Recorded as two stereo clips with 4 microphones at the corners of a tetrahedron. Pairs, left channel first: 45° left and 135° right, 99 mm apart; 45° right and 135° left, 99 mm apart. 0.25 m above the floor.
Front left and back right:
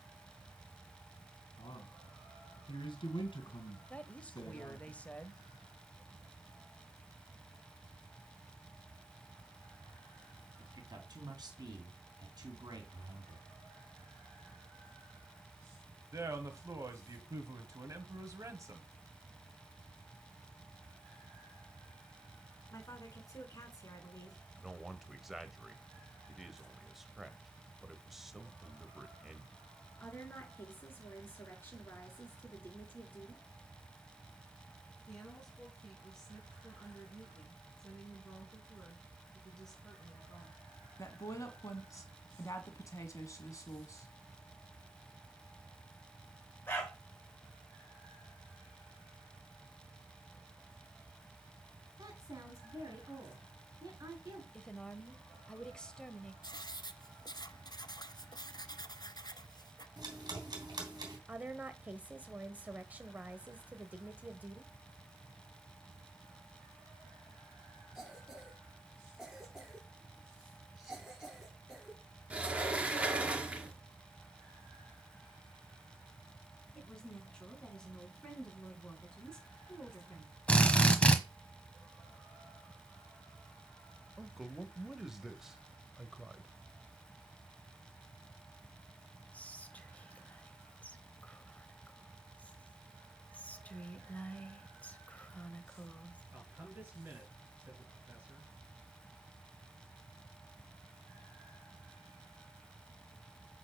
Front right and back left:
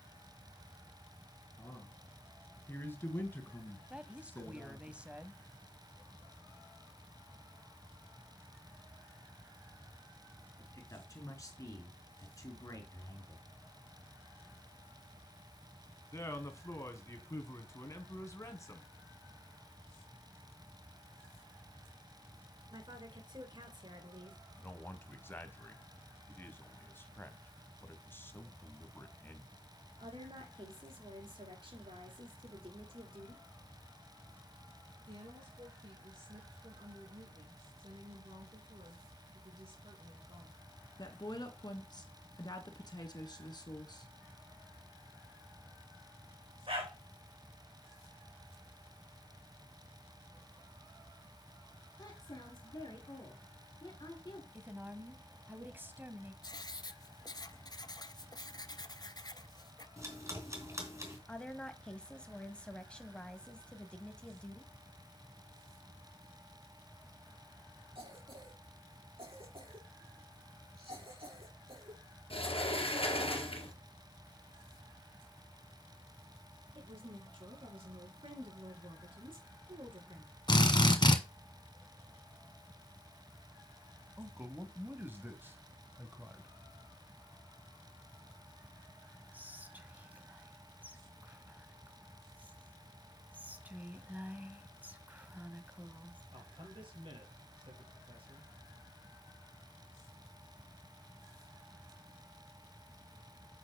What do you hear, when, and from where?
1.6 s a man speaking: 20° left, 2.5 m
3.9 s a woman speaking: 85° left, 0.9 m
10.6 s a man speaking: 95° right, 2.5 m
16.1 s a man speaking: 90° right, 1.5 m
22.7 s a woman speaking: 100° left, 3 m
24.6 s a man speaking: 50° right, 1.0 m
30.0 s a woman speaking: 115° left, 3.5 m
35.1 s a woman speaking: 130° left, 4 m
41.0 s a woman speaking: 10° right, 2 m
46.7 s a dog barking: 115° left, 4.5 m
52.0 s a woman speaking: 80° right, 2.5 m
54.5 s a woman speaking: 110° left, 1.1 m
56.4 s writing: straight ahead, 0.6 m
60.0 s ticking: 175° right, 3 m
61.3 s a woman speaking: 95° right, 0.9 m
68.0 s a cough: 145° left, 5.5 m
72.3 s a sliding door: 60° right, 1.9 m
76.8 s a woman speaking: 125° left, 3 m
80.5 s a drill: 30° right, 1.4 m
84.2 s a man speaking: 145° left, 1.0 m
89.3 s whispering: 95° left, 1.1 m
96.3 s a man speaking: 155° left, 5 m